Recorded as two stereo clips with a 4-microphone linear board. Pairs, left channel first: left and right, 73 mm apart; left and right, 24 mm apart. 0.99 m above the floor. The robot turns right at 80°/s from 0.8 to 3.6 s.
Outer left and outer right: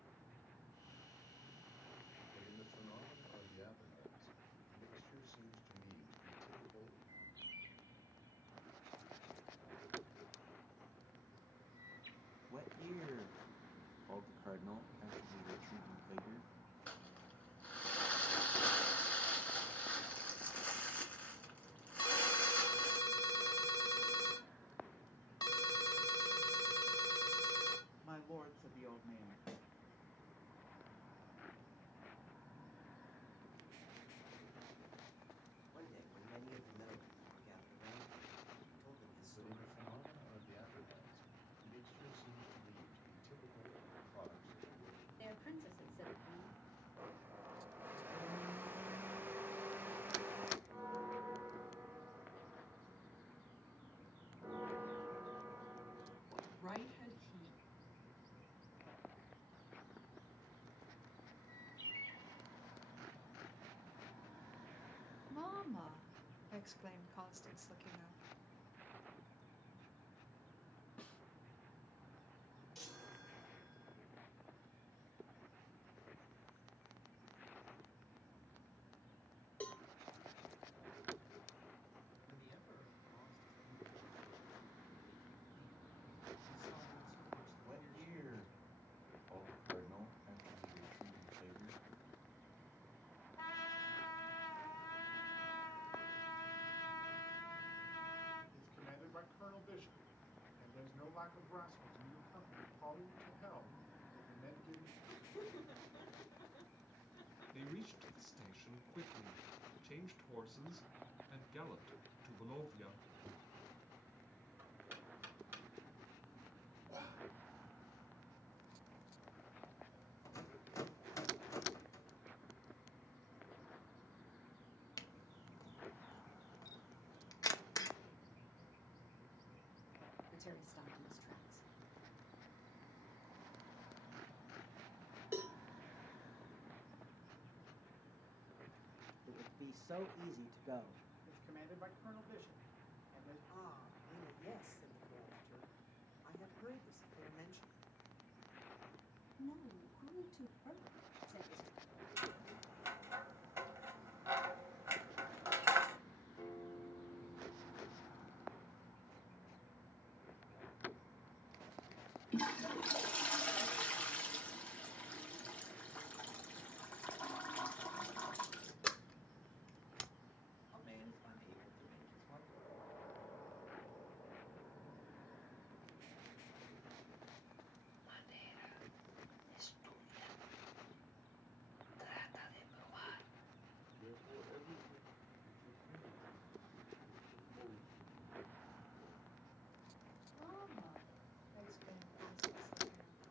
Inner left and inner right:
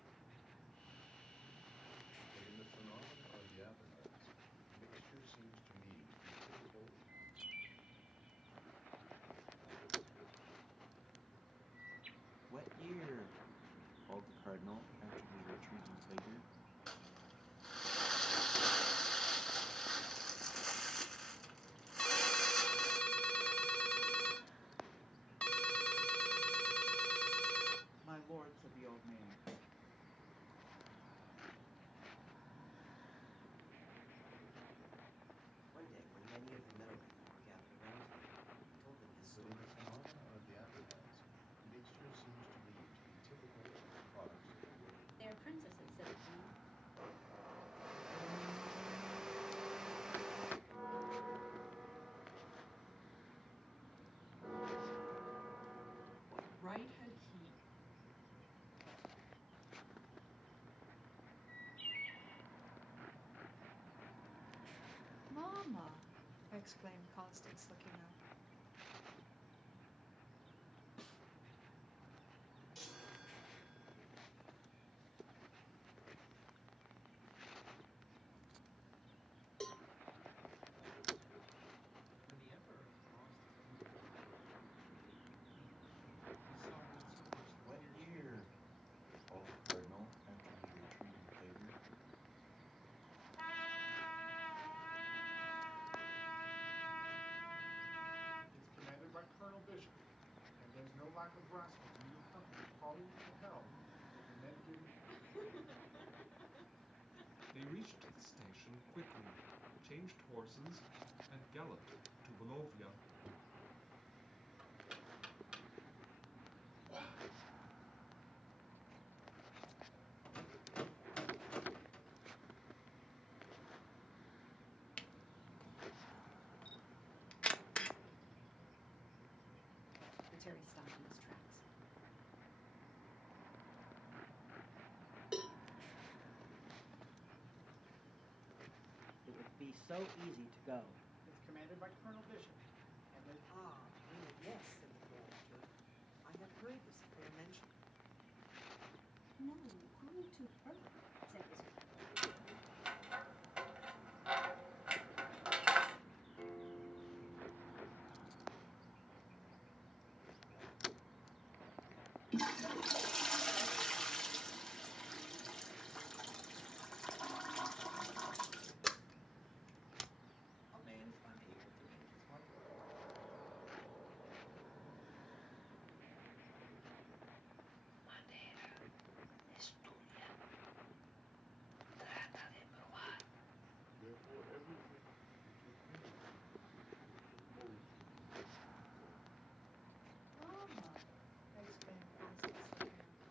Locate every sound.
2.3 s a man speaking: 25° left, 4.5 m; by 7.0 s 130° left, 4.5 m
7.1 s a bird: 60° right (ahead or behind), 1.4 m
12.5 s a man speaking: 30° right (ahead or behind), 1.0 m
16.9 s crumpling: 20° left (ahead or behind), 2 m
22.0 s a ringtone: 65° left (ahead or behind), 1.5 m
28.0 s a woman speaking: 10° left (ahead or behind), 1.0 m
29.5 s a snare drum: 5° left (ahead or behind), 2 m
35.7 s a man speaking: 40° left (ahead or behind), 5.5 m
39.3 s a man speaking: 35° left (ahead or behind), 3.5 m
45.2 s a woman speaking: 30° left (ahead or behind), 3 m
47.0 s a blender: 30° right (ahead or behind), 0.5 m
50.7 s a bell: 30° right (ahead or behind), 0.9 m
56.3 s a woman speaking: 15° left (ahead or behind), 3 m
61.5 s a bird: 75° left (ahead or behind), 1.4 m
65.3 s a woman speaking: centre (ahead or behind), 1.0 m
71.0 s a snare drum: 20° left (ahead or behind), 1.0 m
72.8 s a chime: centre (ahead or behind), 1.9 m
79.6 s a cowbell: 20° left (ahead or behind), 0.8 m
82.3 s a man speaking: 40° left (ahead or behind), 5.5 m
87.6 s a man speaking: 20° right (ahead or behind), 3.5 m
93.4 s a trumpet: 55° left (ahead or behind), 4.5 m
98.5 s a man speaking: 20° left (ahead or behind), 4 m
105.1 s laughter: 45° left (ahead or behind), 3.5 m
107.5 s a man speaking: centre (ahead or behind), 3 m
113.2 s knocking: 35° right (ahead or behind), 3 m
116.9 s whispering: 45° right (ahead or behind), 1.2 m
120.2 s a rattle: 45° left (ahead or behind), 1.0 m
125.0 s a camera shutter: 55° left (ahead or behind), 0.8 m
130.3 s a woman speaking: 50° left (ahead or behind), 2 m
135.3 s a cowbell: 35° right (ahead or behind), 1.2 m
139.3 s a man speaking: 55° right (ahead or behind), 0.8 m
141.3 s a man speaking: 35° right (ahead or behind), 1.5 m
143.5 s a woman speaking: 40° left (ahead or behind), 3 m
149.4 s a woman speaking: 50° left (ahead or behind), 5.5 m
152.2 s scissors: 40° right (ahead or behind), 0.9 m
156.4 s a guitar: 65° left (ahead or behind), 1.2 m
162.3 s a toilet flushing: 20° left (ahead or behind), 0.9 m
168.8 s a sliding door: 15° left (ahead or behind), 0.6 m
170.7 s a man speaking: 25° left (ahead or behind), 4.5 m
172.5 s an explosion: 70° left (ahead or behind), 2.5 m
178.1 s whispering: 45° left (ahead or behind), 5 m
184.0 s a man speaking: 60° right (ahead or behind), 3.5 m
190.3 s a woman speaking: 50° left (ahead or behind), 4 m